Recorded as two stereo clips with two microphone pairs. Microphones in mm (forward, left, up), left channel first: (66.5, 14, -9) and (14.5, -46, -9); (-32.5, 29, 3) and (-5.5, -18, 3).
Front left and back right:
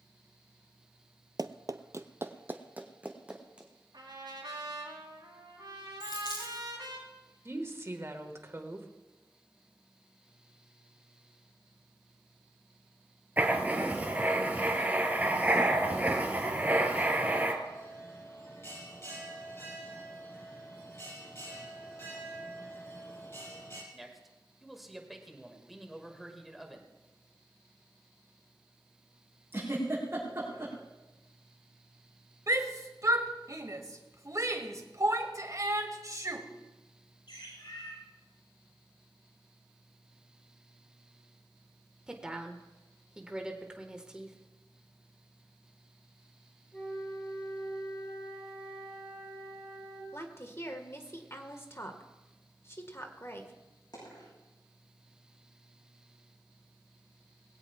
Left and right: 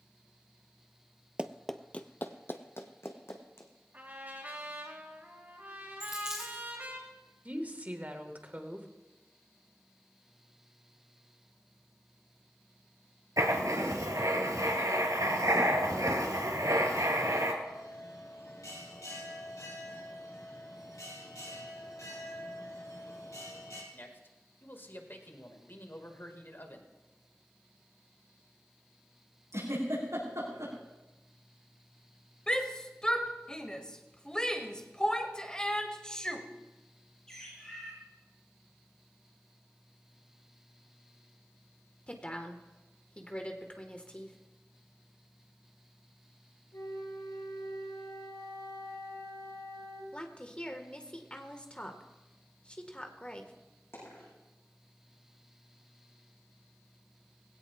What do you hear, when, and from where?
1.4 s running footsteps: 125° right, 0.6 m; by 3.7 s 155° left, 2 m
3.9 s a trumpet: 115° right, 3.5 m
6.0 s a dropped coin: 25° left, 4.5 m
7.5 s a woman speaking: 100° right, 1.6 m
13.4 s writing: 60° right, 2.0 m
17.6 s a bell: 105° left, 3 m
23.9 s a man speaking: 140° left, 1.9 m
29.5 s a giggle: 70° right, 6 m
32.5 s a shout: 165° right, 1.5 m
37.3 s a bird: 45° left, 7 m
42.1 s a woman speaking: 160° left, 1.4 m
46.7 s a flute: 120° left, 5.5 m
50.1 s a woman speaking: 70° left, 1.5 m
53.9 s a dropped coin: 80° left, 8.5 m